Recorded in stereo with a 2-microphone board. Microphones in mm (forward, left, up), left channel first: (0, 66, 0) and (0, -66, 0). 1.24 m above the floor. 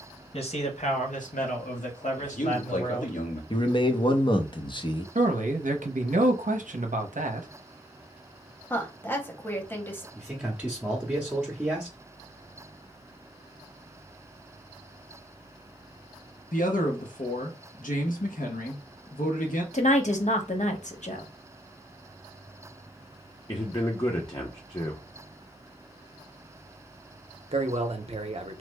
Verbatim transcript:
You see the power of this metal over the cleverest you lad in the like world. Young men. You remained one month in sea. Surely, there can be no question about that. Huh, that's a queer thing to say. You think I'm too small to be a soldier, he asked? The other of the four, James McHenry, voted against... Tonight is not the night, said Joe. It had been a good attempt, too. Very well then, Perry, I replied.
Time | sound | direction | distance
0.3 | a man speaking | 50° left (ahead or behind) | 1.1 m
2.2 | a man speaking | 75° left (ahead or behind) | 1.1 m
3.5 | a man speaking | 40° left (ahead or behind) | 0.5 m
5.2 | a man speaking | 75° right (ahead or behind) | 0.6 m
8.7 | a woman speaking | 15° left (ahead or behind) | 0.9 m
10.2 | a man speaking | 10° right (ahead or behind) | 0.7 m
16.5 | a man speaking | 85° left | 0.6 m
19.7 | a woman speaking | 65° left (ahead or behind) | 0.8 m
23.5 | a man speaking | 30° left (ahead or behind) | 0.5 m
27.5 | a man speaking | 50° right (ahead or behind) | 0.6 m